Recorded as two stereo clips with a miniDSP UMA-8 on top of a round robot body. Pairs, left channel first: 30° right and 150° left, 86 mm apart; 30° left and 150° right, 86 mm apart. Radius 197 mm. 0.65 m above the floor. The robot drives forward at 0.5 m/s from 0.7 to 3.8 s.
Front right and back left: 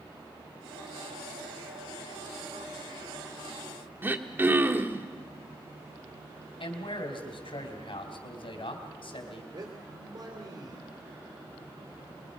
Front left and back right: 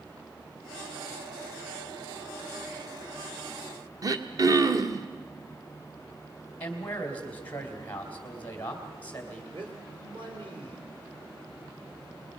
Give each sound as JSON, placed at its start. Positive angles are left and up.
{"t": 4.0, "sound": "throat clearing", "azimuth_deg": -155, "distance_m": 1.5}
{"t": 6.6, "sound": "a man speaking", "azimuth_deg": -40, "distance_m": 3.5}
{"t": 9.5, "sound": "a man speaking", "azimuth_deg": -175, "distance_m": 2.5}